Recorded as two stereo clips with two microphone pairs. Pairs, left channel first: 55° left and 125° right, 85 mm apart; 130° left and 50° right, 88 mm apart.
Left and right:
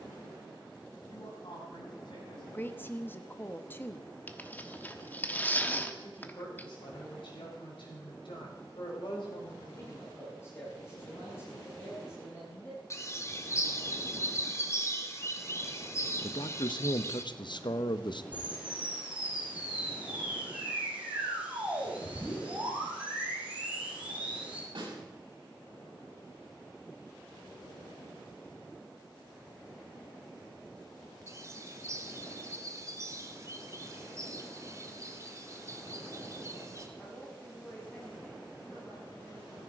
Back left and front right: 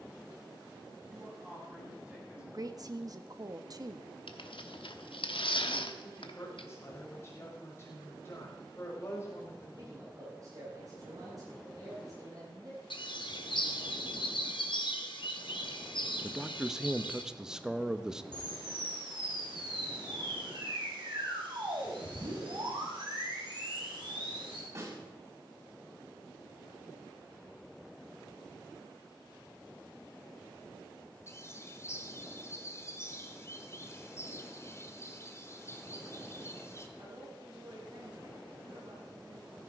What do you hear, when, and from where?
1.0 s a man speaking: 30° left, 7.5 m
2.5 s a woman speaking: 5° right, 1.1 m
4.3 s tearing paper: 125° left, 1.1 m
6.0 s a woman speaking: 75° left, 6 m
9.8 s a man speaking: straight ahead, 10 m
12.9 s a bird: 115° left, 1.5 m
16.2 s a man speaking: 35° left, 0.9 m
18.3 s a camera shutter: 45° right, 9.5 m
24.8 s a snare drum: 95° right, 6.5 m
31.3 s a bird: 175° right, 1.5 m
37.0 s a woman speaking: 25° right, 9.5 m